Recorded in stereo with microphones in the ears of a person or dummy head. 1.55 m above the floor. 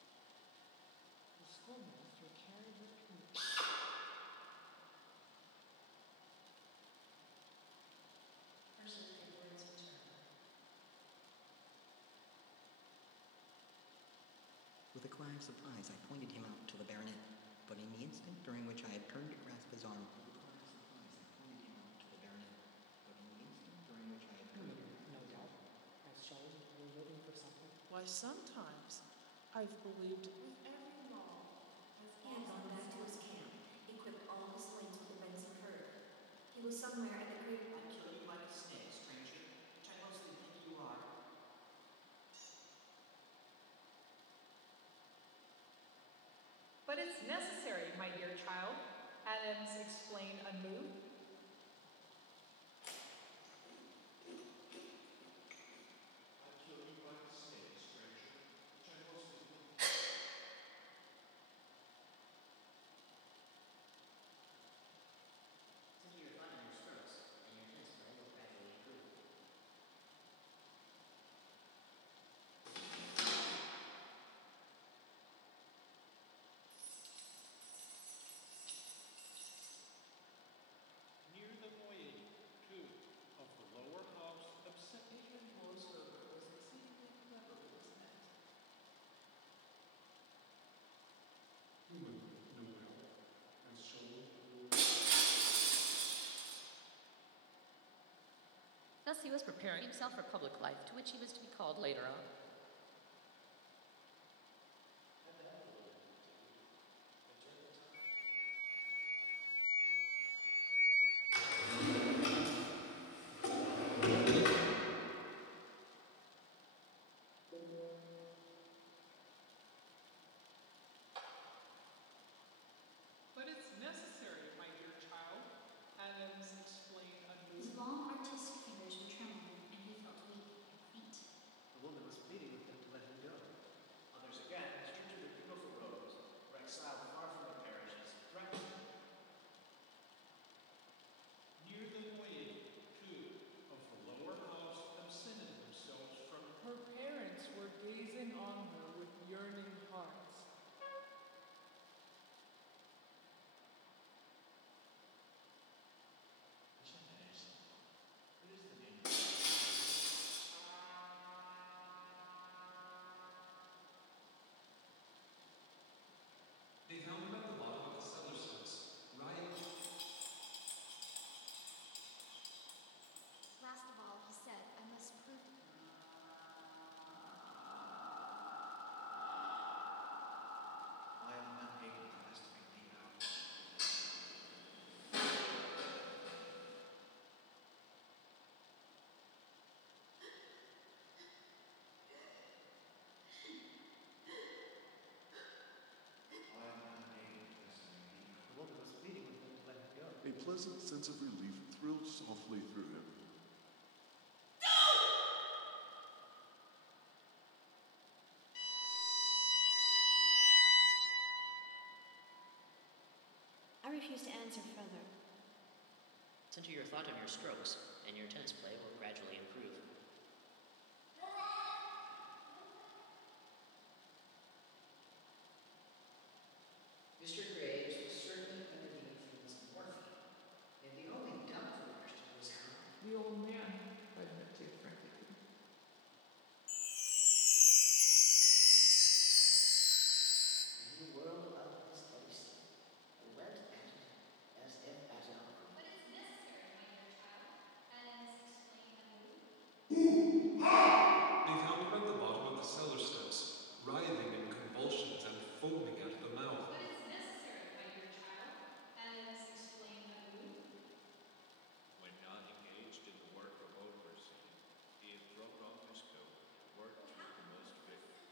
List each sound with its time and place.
1.4 s a woman speaking: 30° left (ahead or behind), 0.8 m
3.3 s a drill: 35° left (ahead or behind), 2.5 m
8.8 s a woman speaking: 60° left (ahead or behind), 3.5 m
14.9 s a man speaking: 80° left, 0.7 m
20.2 s a man speaking: 50° left (ahead or behind), 1.6 m
24.5 s a man speaking: 10° right (ahead or behind), 1.1 m
27.9 s a woman speaking: 85° right, 0.5 m
30.4 s a woman speaking: 65° right (ahead or behind), 1.4 m
32.2 s a woman speaking: 70° right (ahead or behind), 2.5 m
37.7 s a man speaking: 85° right, 3 m
42.3 s a squeak: 15° right (ahead or behind), 0.8 m
46.9 s a woman speaking: 15° right (ahead or behind), 0.8 m
52.8 s chewing: 40° left (ahead or behind), 1.3 m
56.4 s a man speaking: 40° left (ahead or behind), 2 m
59.8 s a gasp: 50° right (ahead or behind), 1.2 m
66.0 s a man speaking: 75° left (ahead or behind), 2.5 m
72.7 s a crack: 55° left (ahead or behind), 1.4 m
76.7 s keys jangling: 5° right (ahead or behind), 1.4 m
81.2 s a man speaking: 30° left (ahead or behind), 0.7 m
85.1 s a woman speaking: 80° left, 2 m
91.9 s a man speaking: 70° right (ahead or behind), 2.5 m
94.7 s breaking glass: 60° right (ahead or behind), 1.3 m
99.1 s a woman speaking: 70° right (ahead or behind), 0.5 m
105.2 s a man speaking: 30° right (ahead or behind), 3 m
107.9 s a flute: 45° left (ahead or behind), 1.9 m
111.3 s a drawer: 65° left (ahead or behind), 3 m
117.5 s a piano: 25° left (ahead or behind), 3.5 m
121.2 s a clap: 25° right (ahead or behind), 1.3 m
123.3 s a woman speaking: 70° right (ahead or behind), 0.7 m
127.6 s a woman speaking: 90° left, 2.5 m
131.7 s a man speaking: 80° left, 1.9 m
134.1 s a man speaking: 40° left (ahead or behind), 3 m
138.5 s a snare drum: 35° right (ahead or behind), 0.7 m
141.6 s a man speaking: 80° left, 1.9 m
146.6 s a woman speaking: 20° right (ahead or behind), 1.0 m
150.8 s a flute: 35° left (ahead or behind), 0.5 m
156.8 s a man speaking: 5° right (ahead or behind), 3.5 m
159.0 s breaking glass: 65° left (ahead or behind), 1.7 m
160.5 s a trumpet: 10° right (ahead or behind), 2 m
166.9 s a man speaking: 80° left, 3 m
169.5 s cutlery clinking: 50° left (ahead or behind), 1.7 m
173.6 s a woman speaking: 75° left (ahead or behind), 0.9 m
175.6 s frying: 75° left (ahead or behind), 2.5 m
181.2 s a man speaking: centre (ahead or behind), 3 m
183.2 s dishes clattering: 60° left (ahead or behind), 1.3 m
190.2 s a gasp: 80° right, 1.8 m
196.5 s a man speaking: 35° left (ahead or behind), 4 m
198.5 s a man speaking: 15° left (ahead or behind), 1.8 m
200.2 s a man speaking: 65° right (ahead or behind), 0.6 m
204.6 s a shout: 10° left (ahead or behind), 3 m
208.6 s a violin: 60° left (ahead or behind), 1.9 m
213.8 s a woman speaking: centre (ahead or behind), 1.0 m
216.5 s a man speaking: 50° right (ahead or behind), 0.8 m
221.2 s a cat meowing: 45° left (ahead or behind), 1.9 m
227.2 s a man speaking: 50° left (ahead or behind), 3.5 m
233.0 s a woman speaking: 60° left (ahead or behind), 0.8 m
236.7 s a chime: 80° left, 0.8 m
240.8 s a man speaking: 5° right (ahead or behind), 3.5 m
245.8 s a woman speaking: 50° right (ahead or behind), 2.5 m
249.9 s a shout: 70° left (ahead or behind), 1.1 m
251.4 s a man speaking: 80° right, 1.8 m
256.7 s a woman speaking: 40° left (ahead or behind), 4 m
262.0 s a man speaking: 75° left (ahead or behind), 1.2 m
267.0 s a woman speaking: 65° left (ahead or behind), 3 m